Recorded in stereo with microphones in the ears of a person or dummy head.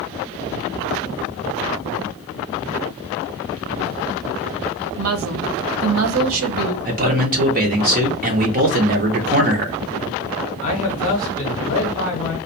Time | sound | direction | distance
5.0 | a woman speaking | 75° right (ahead or behind) | 0.7 m
6.8 | a man speaking | 45° right (ahead or behind) | 0.7 m
10.6 | a man speaking | 40° left (ahead or behind) | 1.1 m